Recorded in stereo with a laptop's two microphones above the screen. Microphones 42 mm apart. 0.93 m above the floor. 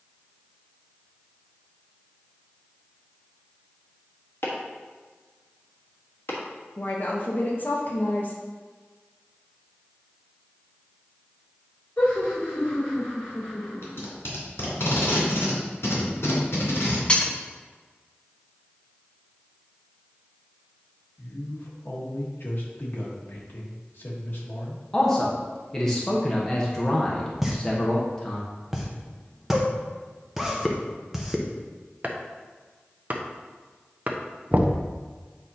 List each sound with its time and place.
4.4 s chopping: 55° left (ahead or behind), 1.3 m
6.8 s a woman speaking: 40° left (ahead or behind), 1.0 m
12.0 s laughter: 50° left (ahead or behind), 2.5 m
13.8 s tape being pulled: 75° left (ahead or behind), 2 m
17.1 s breaking glass: 25° left (ahead or behind), 0.6 m
21.2 s a man speaking: 50° left (ahead or behind), 1.4 m
24.9 s a man speaking: 10° left (ahead or behind), 0.8 m
27.4 s a pop: 10° right (ahead or behind), 0.8 m
32.0 s chopping: 40° right (ahead or behind), 0.8 m
34.5 s knocking: 40° right (ahead or behind), 0.7 m